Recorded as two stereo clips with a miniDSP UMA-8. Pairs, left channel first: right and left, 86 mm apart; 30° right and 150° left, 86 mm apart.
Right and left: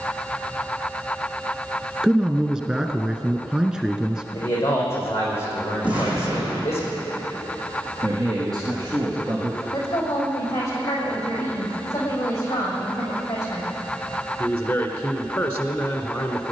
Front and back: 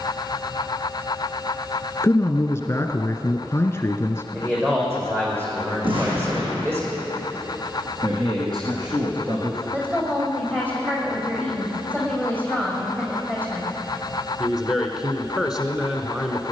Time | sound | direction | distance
2.0 | a man speaking | 15° left | 1.5 m
4.3 | a man speaking | 150° right | 6 m
5.8 | an explosion | 165° left | 5.5 m
8.0 | a man speaking | 120° left | 2.5 m
9.7 | a woman speaking | 140° right | 5.5 m
14.4 | a man speaking | 135° right | 1.2 m